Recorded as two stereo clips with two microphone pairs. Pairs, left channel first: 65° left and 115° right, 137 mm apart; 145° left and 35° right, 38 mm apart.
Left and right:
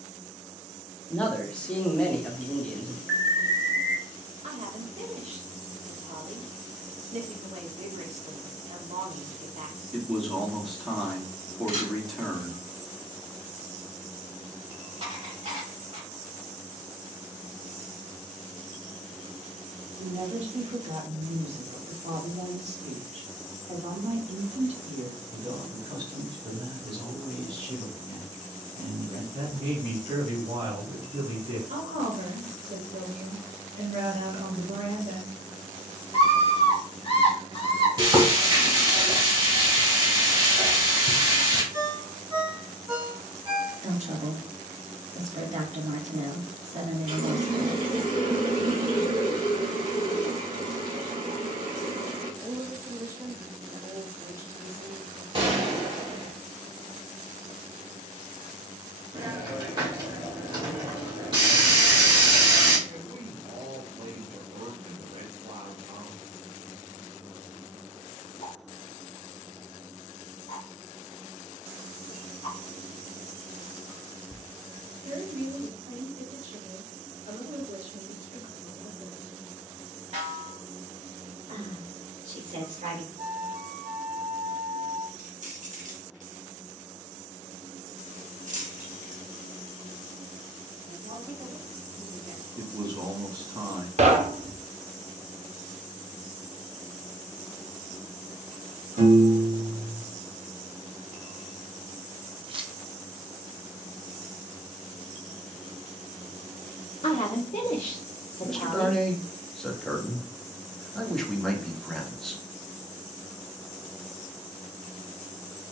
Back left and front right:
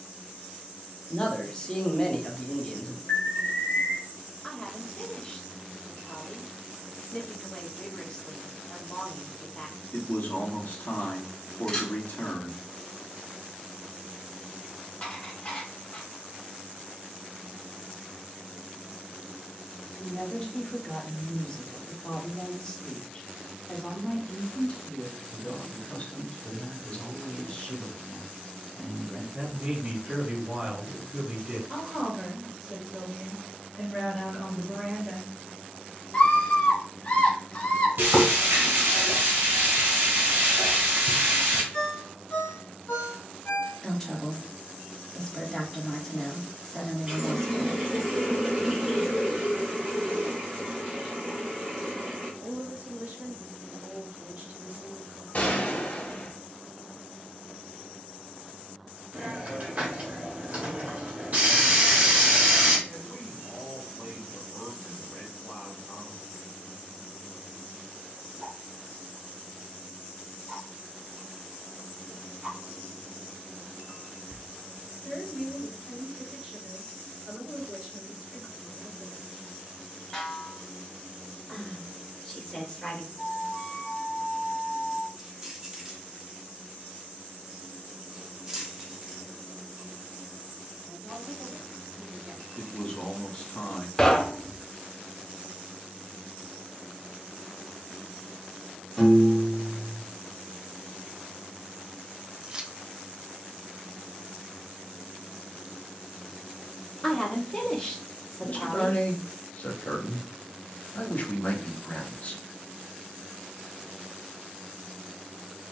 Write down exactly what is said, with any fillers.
Another, seeing many of the Indians. I haven't finished, Polly, snipping away vigorously and longing to get back. It was almost time for the return. Never to be forgotten music of the fatherland speech, as on my infant ear. The Dalton customs for that is always chivalry. That made me fairly wild. It really did. I'll call her, said Sylvia, and ran out on the veranda. No trouble, whispered Doctor Martineau, suddenly remorseful. Said, striking. It was almost time. I haven't finished, said Mister Darnay, said Curtin. I wish we might be friends.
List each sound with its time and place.
1.1 s a man speaking: 140° left, 0.7 m
3.1 s an alarm: 160° left, 1.4 m
4.4 s a woman speaking: 145° right, 1.2 m
9.9 s a man speaking: 155° left, 1.3 m
11.7 s a camera shutter: 140° right, 1.7 m
15.0 s dishes clattering: 150° right, 1.7 m
20.0 s a woman speaking: 150° right, 1.4 m
25.3 s a man speaking: 155° right, 1.9 m
29.3 s a man speaking: 100° right, 2.0 m
31.7 s a woman speaking: 120° right, 2 m
36.1 s a scream: 95° left, 1.1 m
38.0 s frying: 60° right, 1.5 m
41.7 s a ringtone: 170° right, 1.2 m
43.8 s a woman speaking: 135° right, 1.5 m
47.1 s a running tap: 105° right, 2.5 m
52.4 s a woman speaking: 50° right, 1.2 m
55.3 s a gunshot: 160° right, 1.4 m
59.1 s a hiss: 70° right, 1.7 m
62.9 s a man speaking: 150° right, 1.9 m
68.4 s a whoosh: 35° left, 1.2 m
75.0 s a woman speaking: 95° right, 2 m
80.1 s a snare drum: 135° right, 1.9 m
81.5 s a woman speaking: 130° right, 2.5 m
83.2 s a flute: 115° right, 0.7 m
85.2 s keys jangling: 110° right, 1.1 m
90.8 s a woman speaking: 110° right, 2.5 m
92.6 s a man speaking: 160° right, 1.0 m
94.0 s knocking: 140° right, 0.5 m
99.0 s a piano: 120° right, 1.2 m
102.4 s keys jangling: 90° right, 0.5 m
107.0 s a woman speaking: 80° left, 0.8 m
108.4 s a man speaking: 155° left, 0.9 m